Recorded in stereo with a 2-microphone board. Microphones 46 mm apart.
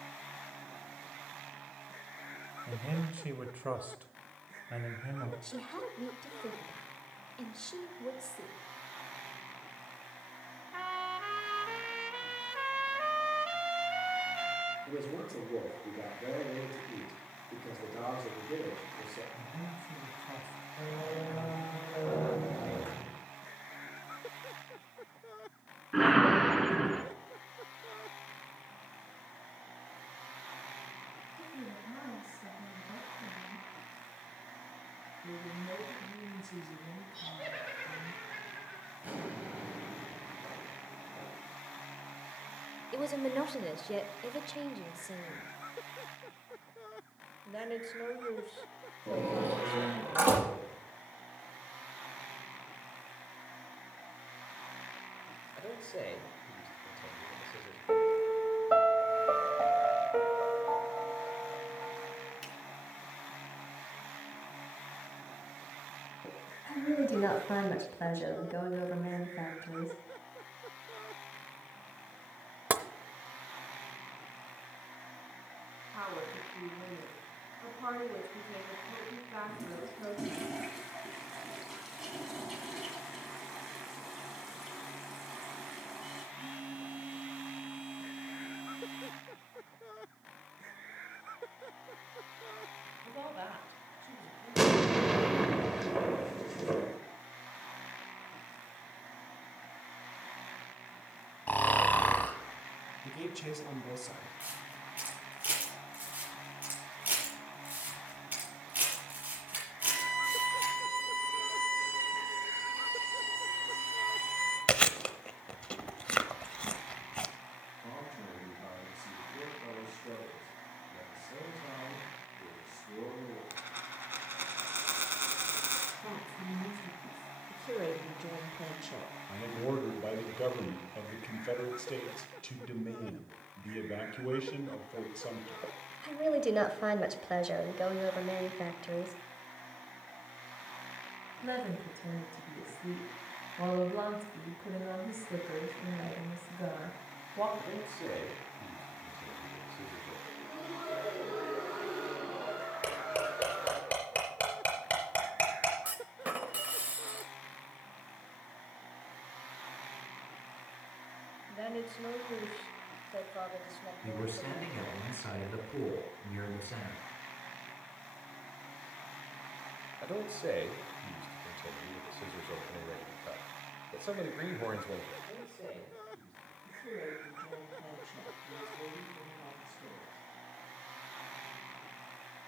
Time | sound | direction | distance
2.7 | a man speaking | 25° right (ahead or behind) | 1.5 m
5.4 | a woman speaking | 15° left (ahead or behind) | 1.2 m
10.7 | a trumpet | 20° right (ahead or behind) | 0.9 m
14.9 | a man speaking | 10° right (ahead or behind) | 5.5 m
19.3 | a man speaking | 50° right (ahead or behind) | 2.0 m
20.8 | a squeak | 45° left (ahead or behind) | 1.2 m
25.9 | a whoosh | 5° left (ahead or behind) | 1.1 m
31.4 | a woman speaking | 20° right (ahead or behind) | 5.5 m
35.2 | a woman speaking | 5° left (ahead or behind) | 5 m
37.1 | laughter | 15° right (ahead or behind) | 4.5 m
39.0 | an explosion | 40° right (ahead or behind) | 1.8 m
42.9 | a woman speaking | 5° left (ahead or behind) | 0.8 m
47.5 | a woman speaking | centre (ahead or behind) | 1.0 m
49.1 | a door slam | 45° right (ahead or behind) | 6 m
55.6 | a man speaking | 25° left (ahead or behind) | 1.3 m
57.9 | a piano | 30° right (ahead or behind) | 0.7 m
62.4 | a finger snap | centre (ahead or behind) | 4.5 m
66.2 | a woman speaking | 60° left (ahead or behind) | 2.5 m
72.7 | tapping | 35° right (ahead or behind) | 0.7 m
75.9 | a woman speaking | 55° right (ahead or behind) | 3 m
79.5 | a toilet flushing | 5° right (ahead or behind) | 3.5 m
86.3 | a phone buzzing | 25° right (ahead or behind) | 1.1 m
93.0 | a woman speaking | 55° right (ahead or behind) | 1.7 m
94.5 | an explosion | 5° right (ahead or behind) | 1.0 m
101.5 | snoring | 40° left (ahead or behind) | 1.0 m
103.0 | a man speaking | 5° left (ahead or behind) | 2.5 m
104.4 | a camera shutter | 40° right (ahead or behind) | 7 m
109.8 | a violin | 55° right (ahead or behind) | 4 m
114.7 | chewing | 25° left (ahead or behind) | 0.7 m
117.8 | a man speaking | 10° left (ahead or behind) | 7 m
123.5 | a dropped coin | 55° right (ahead or behind) | 1.3 m
126.0 | a woman speaking | 70° right (ahead or behind) | 4 m
127.5 | a woman speaking | 10° right (ahead or behind) | 1.2 m
129.3 | a man speaking | 20° left (ahead or behind) | 1.6 m
135.6 | a woman speaking | 15° right (ahead or behind) | 1.1 m
141.4 | a woman speaking | 55° right (ahead or behind) | 2 m
147.6 | a man speaking | 45° left (ahead or behind) | 1.9 m
150.2 | laughter | 10° left (ahead or behind) | 5.5 m
152.8 | cutlery clinking | 35° left (ahead or behind) | 4 m
155.8 | a clunk | 35° right (ahead or behind) | 1.0 m
161.5 | a woman speaking | 10° left (ahead or behind) | 1.6 m
164.0 | a man speaking | 50° left (ahead or behind) | 2.5 m
170.0 | a man speaking | 35° right (ahead or behind) | 1.2 m
175.2 | a man speaking | 25° left (ahead or behind) | 6.5 m
176.7 | a woman speaking | centre (ahead or behind) | 7.5 m